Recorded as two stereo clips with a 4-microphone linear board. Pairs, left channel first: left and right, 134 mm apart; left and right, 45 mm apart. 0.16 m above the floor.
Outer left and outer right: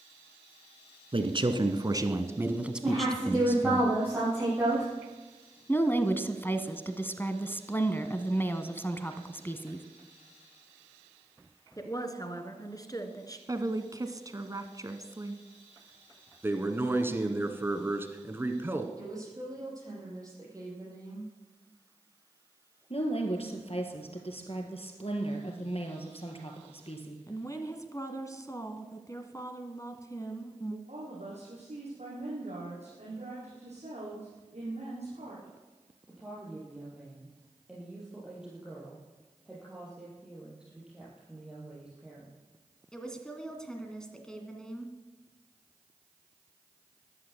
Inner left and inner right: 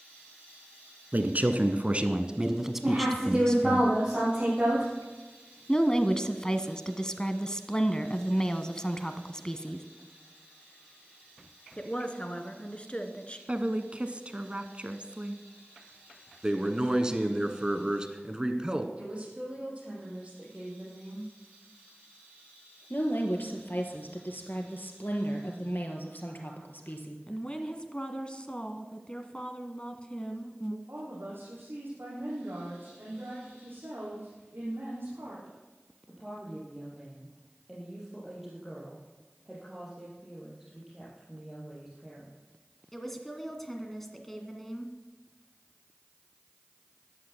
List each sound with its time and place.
1.1 s a man speaking: 45° right (ahead or behind), 1.6 m; by 3.8 s 25° left (ahead or behind), 1.1 m
2.8 s a woman speaking: 15° right (ahead or behind), 8.5 m
5.7 s a woman speaking: 15° left (ahead or behind), 1.0 m
11.8 s a woman speaking: 30° left (ahead or behind), 2.0 m
13.5 s a woman speaking: 30° right (ahead or behind), 1.2 m
16.4 s a man speaking: 20° right (ahead or behind), 1.5 m
19.0 s a woman speaking: 25° right (ahead or behind), 6.5 m
22.9 s a woman speaking: 50° left (ahead or behind), 3 m
27.3 s a woman speaking: 25° left (ahead or behind), 1.3 m
30.9 s a woman speaking: 55° right (ahead or behind), 6.5 m
36.1 s a woman speaking: 5° right (ahead or behind), 4 m
42.9 s a woman speaking: 5° left (ahead or behind), 1.7 m